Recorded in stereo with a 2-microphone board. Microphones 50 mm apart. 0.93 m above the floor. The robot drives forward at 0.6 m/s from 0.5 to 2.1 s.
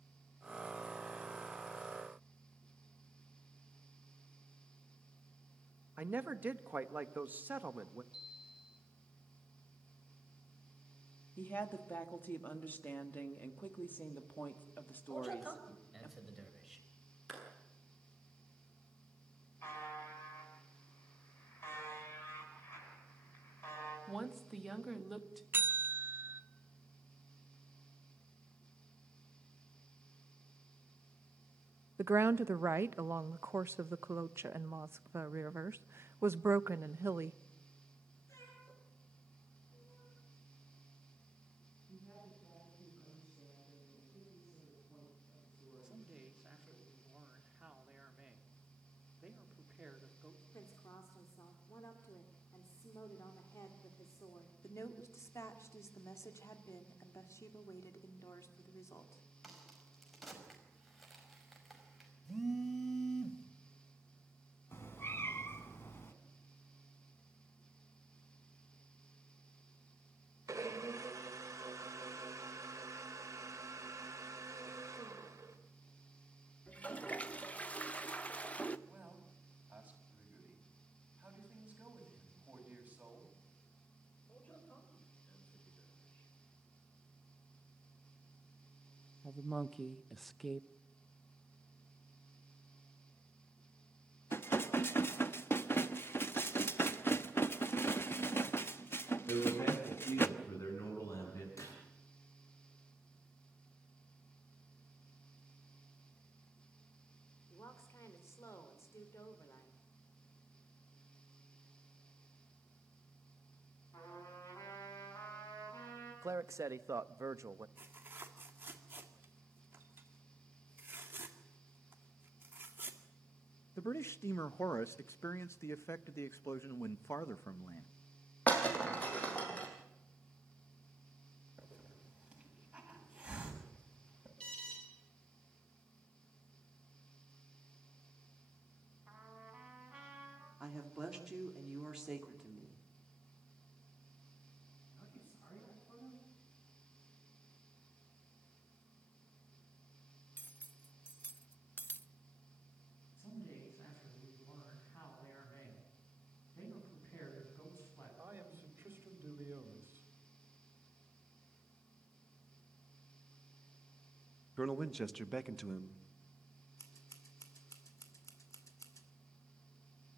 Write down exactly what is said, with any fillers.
I never did quite like those settlement women. He had the faculty of understanding and quickly seeing the point of the stories. Enter the dervish. Once the younger looked... The ground to the right, along the course of the Kolocha and Moskva rivers, was broken and hilly. Some days after we learn how they are made, they are prepared of goat. Prince crossed himself, went up to it, and smote it on the head with his sword. The note was dispatched as the message had been, and Bathsheba waited indoors for the result. Well, asked the Goody, how do things go with him, poor dear soul? How the monkey escaped. They were meant to feel for their noble ambition. He walks kind of slow and stooped over like. Cleric said he thought Virgil would. The British steamer Horace experienced the effect of the explosion when farther from land. I have blessed you, and you are sacred to me. Are you sorry for them? Some days after we learn how they are made, they are prepared as goat's flesh. I am Sir Tristram de Lyonesse. Colonel Winchester beckoned to him.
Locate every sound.
6.0 s a man speaking: 35° right (ahead or behind), 1.0 m
8.1 s a chime: 10° right (ahead or behind), 4.5 m
11.4 s a woman speaking: 35° left (ahead or behind), 1.8 m
15.1 s a man speaking: 5° right (ahead or behind), 4.5 m
17.3 s a clap: 10° left (ahead or behind), 8.5 m
19.6 s a buzzer: 45° left (ahead or behind), 9.5 m
24.1 s a woman speaking: centre (ahead or behind), 1.8 m
25.5 s a bell: 45° right (ahead or behind), 0.9 m
32.0 s a woman speaking: 50° right (ahead or behind), 0.6 m
38.3 s a cat meowing: 80° left, 8.5 m
41.9 s a woman speaking: 15° left (ahead or behind), 9.5 m
45.8 s a man speaking: 15° right (ahead or behind), 2.5 m
50.5 s a woman speaking: 65° left (ahead or behind), 2 m
54.6 s a woman speaking: 65° left (ahead or behind), 2.0 m
59.4 s a crack: centre (ahead or behind), 5.5 m
62.2 s a phone buzzing: 5° left (ahead or behind), 1.7 m
64.7 s a cat meowing: 50° left (ahead or behind), 1.8 m
70.5 s a blender: 90° right, 2.5 m
76.7 s a toilet flushing: 30° left (ahead or behind), 0.9 m
78.9 s a man speaking: 25° right (ahead or behind), 6 m
84.3 s a man speaking: 30° left (ahead or behind), 5 m
89.2 s a woman speaking: 5° left (ahead or behind), 0.6 m
94.3 s dishes clattering: 50° left (ahead or behind), 1.0 m
99.3 s a man speaking: 80° left, 8.5 m
101.6 s a gunshot: 80° left, 7 m
107.5 s a woman speaking: 65° left (ahead or behind), 3 m
113.9 s a trumpet: 85° left, 9 m
116.2 s a man speaking: 65° right (ahead or behind), 0.7 m
117.8 s tearing paper: 40° right (ahead or behind), 2 m
123.8 s a man speaking: 60° left (ahead or behind), 0.7 m
128.5 s breaking glass: 30° left (ahead or behind), 4 m
131.6 s a hiss: 20° right (ahead or behind), 6.5 m
134.4 s an alarm: 20° left (ahead or behind), 7.5 m
139.1 s a trumpet: 15° right (ahead or behind), 4 m
140.6 s a woman speaking: 15° right (ahead or behind), 2.5 m
144.9 s a man speaking: 40° left (ahead or behind), 8 m
150.4 s cutlery clinking: 40° left (ahead or behind), 0.5 m
153.2 s a man speaking: 50° left (ahead or behind), 9.5 m
158.2 s a man speaking: 45° right (ahead or behind), 4 m
164.6 s a man speaking: 5° left (ahead or behind), 1.0 m
166.8 s scissors: 75° left (ahead or behind), 2 m